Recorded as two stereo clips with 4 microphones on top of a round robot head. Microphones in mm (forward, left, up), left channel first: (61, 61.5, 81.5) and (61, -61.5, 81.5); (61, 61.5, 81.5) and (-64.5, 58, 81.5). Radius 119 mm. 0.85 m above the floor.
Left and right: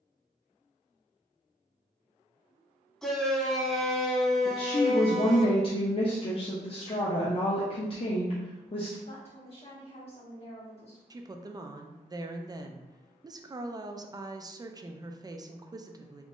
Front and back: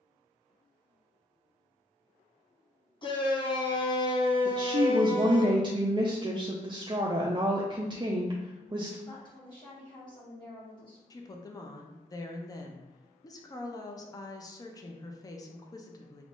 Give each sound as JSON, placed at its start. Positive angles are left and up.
{"t": 3.0, "sound": "a shout", "azimuth_deg": 5, "distance_m": 1.1}
{"t": 4.5, "sound": "a woman speaking", "azimuth_deg": 130, "distance_m": 0.5}
{"t": 9.1, "sound": "a woman speaking", "azimuth_deg": 55, "distance_m": 2.0}
{"t": 11.1, "sound": "a woman speaking", "azimuth_deg": -45, "distance_m": 0.5}